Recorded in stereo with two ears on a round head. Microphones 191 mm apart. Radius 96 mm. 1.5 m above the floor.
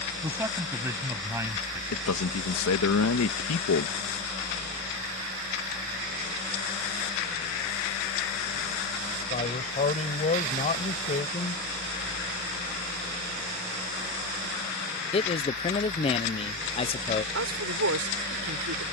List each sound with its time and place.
0.2 s a man speaking: 15° right (ahead or behind)
1.9 s a man speaking: 75° left (ahead or behind)
9.3 s a man speaking: 35° left (ahead or behind)
15.1 s a man speaking: 25° left (ahead or behind)
17.3 s a man speaking: 65° right (ahead or behind)